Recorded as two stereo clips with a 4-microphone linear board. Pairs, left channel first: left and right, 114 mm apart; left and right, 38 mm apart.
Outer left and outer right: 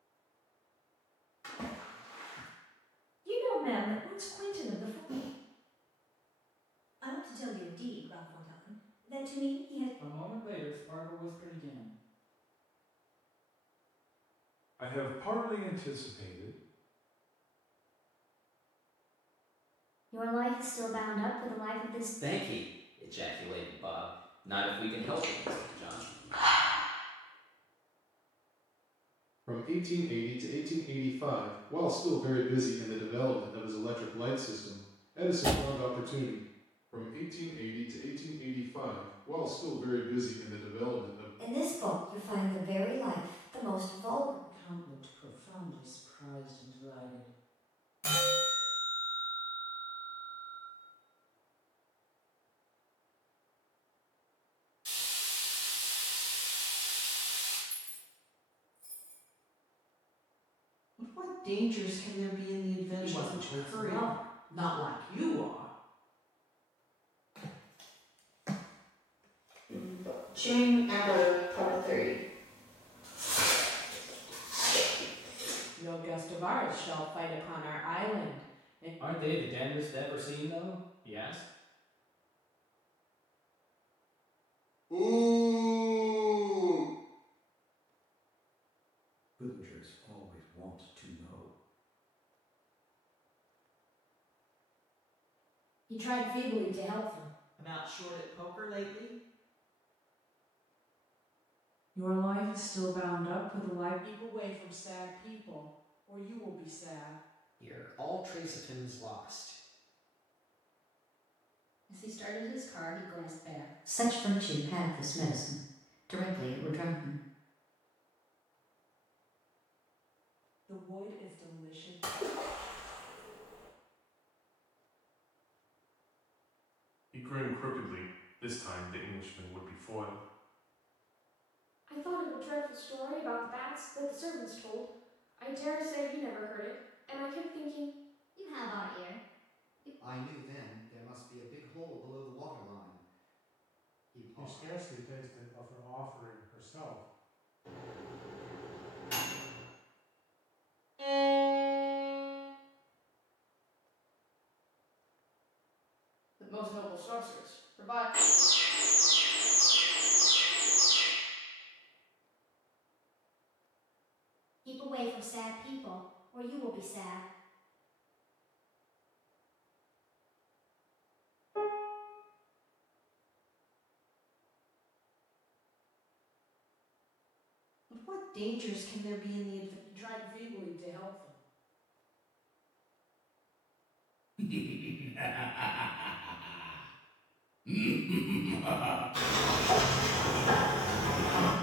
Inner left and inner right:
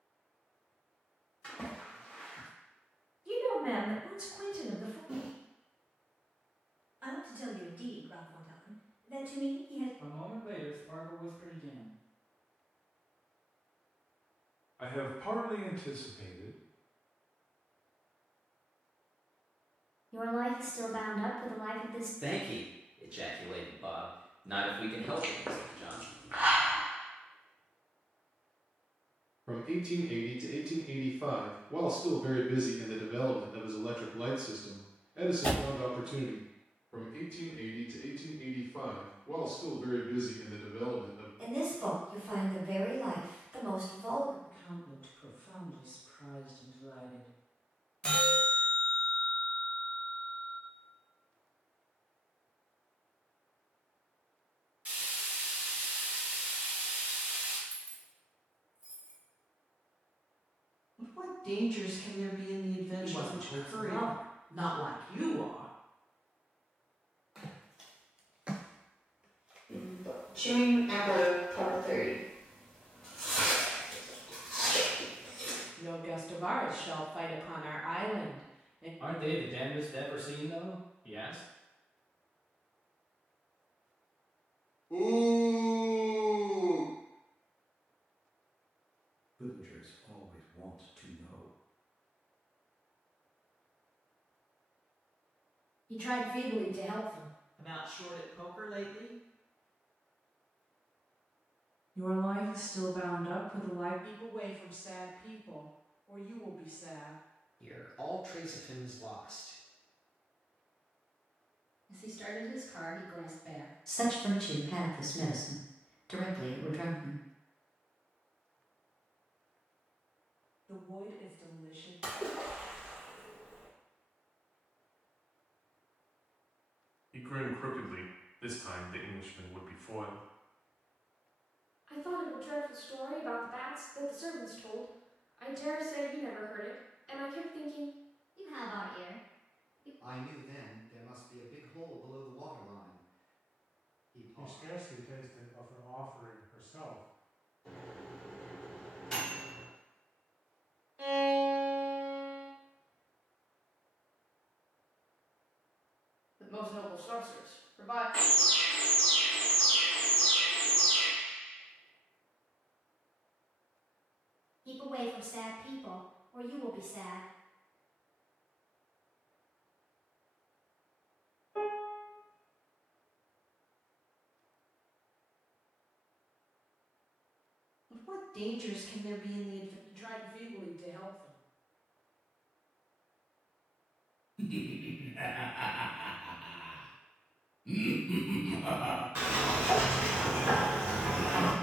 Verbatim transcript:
You know, ma'am, that Prince Quentin of the Fort... I want to tell you indeed, Grandfontaine, that to me he has... A moment later, Sparkle whispered again. I have partly anticipated. Your life is still bound up with the life of this... Thank you, ejaculated Bob. Not if we can help it, Mister Johnson. From eighteen eighty to eighteen eighty-five, while still very busy in the development of his electric light system, Edison found opportunity. From eighteen eighty to eighteen eighty-five, while still very busy in the development of... In this book, you find the very life, the most vulgar. Count looked profoundly surprised and delighted. What dangers can there be in the adventure of Courier? No, not like you are. Chewing apple twenty-three. No guest of ours shall fight upon our island. It Aren't they the damnedest ever seen, though? He asked. Ooh! Villagers always want to know. He tried feebly to help them. About short at poker lately? Your life is still bound up with the life. Keep away from sad people, or you will be sad. Here, all trace of him is lost. As he started his car, he glanced back. Such virtue had this medicine. Directly it were drunken. The wood is delicious. He grinned crookedly. This time the Englishman would be foiled. I thought of a dreadful story about the bats that the servants told. I dare say you never heard it, and I kept thinking, you have our ear. You... I knew then there must be a big hole below the waterline. He paused. You scarcely tasted of her offering herself. The most noble sorcerers provide... Keep away from sad people, or you will be sad. But what dangers can there be in the adventure? He tried feebly to help them.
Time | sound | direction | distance
1.4 | a splash | 25° left (ahead or behind) | 1.1 m
3.2 | a woman speaking | 20° right (ahead or behind) | 1.9 m
5.1 | a whoosh | 30° right (ahead or behind) | 0.7 m
7.0 | a woman speaking | 45° right (ahead or behind) | 1.7 m
10.0 | a man speaking | 30° left (ahead or behind) | 1.5 m
14.8 | a man speaking | 25° left (ahead or behind) | 0.8 m
20.1 | a woman speaking | 5° left (ahead or behind) | 0.9 m
22.2 | a man speaking | 30° right (ahead or behind) | 0.7 m
25.0 | a pop | 55° right (ahead or behind) | 0.6 m
29.5 | a man speaking | 25° right (ahead or behind) | 0.8 m
35.4 | a door slam | 30° left (ahead or behind) | 0.6 m
36.9 | a man speaking | 25° left (ahead or behind) | 1.6 m
41.4 | a woman speaking | 25° right (ahead or behind) | 1.9 m
44.4 | a woman speaking | 30° left (ahead or behind) | 1.5 m
48.0 | a bell | 25° left (ahead or behind) | 0.6 m
54.9 | frying | 45° right (ahead or behind) | 1.6 m
57.7 | keys jangling | 35° right (ahead or behind) | 0.9 m
61.0 | a woman speaking | 15° left (ahead or behind) | 1.5 m
63.0 | a woman speaking | 40° right (ahead or behind) | 1.6 m
67.3 | footsteps | 5° right (ahead or behind) | 1.1 m
69.7 | chewing | centre (ahead or behind) | 1.5 m
75.8 | a woman speaking | 15° right (ahead or behind) | 0.8 m
79.0 | a man speaking | 30° right (ahead or behind) | 1.3 m
84.9 | a shout | 45° left (ahead or behind) | 0.8 m
89.4 | a man speaking | centre (ahead or behind) | 1.3 m
95.9 | a woman speaking | 30° left (ahead or behind) | 1.6 m
97.6 | a man speaking | centre (ahead or behind) | 1.0 m
102.0 | a woman speaking | 10° left (ahead or behind) | 1.4 m
104.0 | a woman speaking | 50° left (ahead or behind) | 1.1 m
107.6 | a man speaking | 20° left (ahead or behind) | 0.7 m
111.9 | a woman speaking | 5° right (ahead or behind) | 1.3 m
113.9 | a woman speaking | 10° left (ahead or behind) | 0.8 m
120.7 | a woman speaking | 60° right (ahead or behind) | 1.4 m
122.0 | a splash | 25° right (ahead or behind) | 1.2 m
127.1 | a man speaking | 5° right (ahead or behind) | 1.8 m
131.9 | a woman speaking | 5° right (ahead or behind) | 1.0 m
138.4 | a woman speaking | 40° right (ahead or behind) | 1.6 m
140.0 | a man speaking | 35° right (ahead or behind) | 1.5 m
144.4 | a man speaking | 25° left (ahead or behind) | 0.7 m
147.7 | a microwave | 15° left (ahead or behind) | 1.1 m
151.0 | a violin | 55° right (ahead or behind) | 0.5 m
156.4 | a woman speaking | 40° left (ahead or behind) | 0.9 m
158.1 | an alarm | 20° left (ahead or behind) | 0.6 m
164.7 | a woman speaking | 55° right (ahead or behind) | 1.9 m
171.6 | a piano | 30° left (ahead or behind) | 0.8 m
177.9 | a woman speaking | 5° left (ahead or behind) | 0.8 m
179.8 | a woman speaking | 15° left (ahead or behind) | 1.0 m
184.4 | laughter | 5° left (ahead or behind) | 0.7 m
189.2 | a sliding door | 70° right (ahead or behind) | 0.9 m